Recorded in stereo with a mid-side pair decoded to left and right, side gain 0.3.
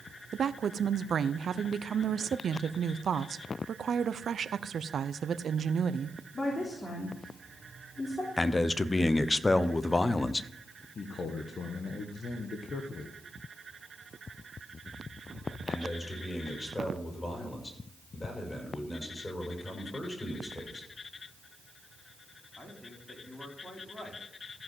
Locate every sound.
0.3 s a woman speaking: 65° right, 0.7 m
6.3 s a woman speaking: 45° left, 3.5 m
8.4 s a man speaking: 35° left, 0.9 m
10.9 s a man speaking: 65° left, 1.3 m
15.7 s a man speaking: 30° left, 6 m
22.6 s a woman speaking: 15° left, 4 m